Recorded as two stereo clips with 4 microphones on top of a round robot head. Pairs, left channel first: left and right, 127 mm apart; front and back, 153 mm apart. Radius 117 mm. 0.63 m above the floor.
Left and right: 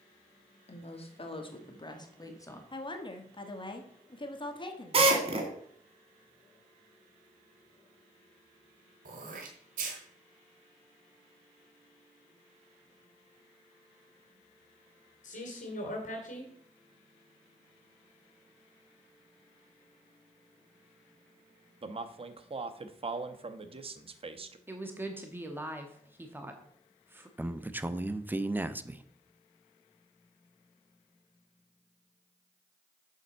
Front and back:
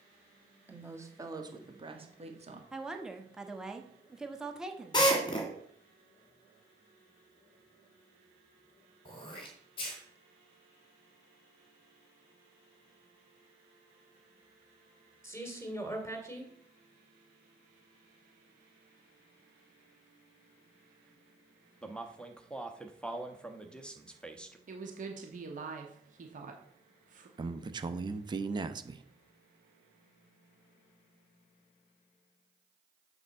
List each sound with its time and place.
0.7 s a woman speaking: 105° left, 1.6 m; by 2.6 s 150° left, 1.6 m
2.7 s a woman speaking: 95° left, 1.2 m
4.9 s a drill: 60° right, 1.5 m
9.1 s throat clearing: 65° right, 1.1 m
15.2 s a man speaking: 70° left, 2.5 m
21.8 s a man speaking: 85° right, 0.7 m
24.7 s a woman speaking: 160° right, 1.1 m
27.4 s a man speaking: 155° right, 0.6 m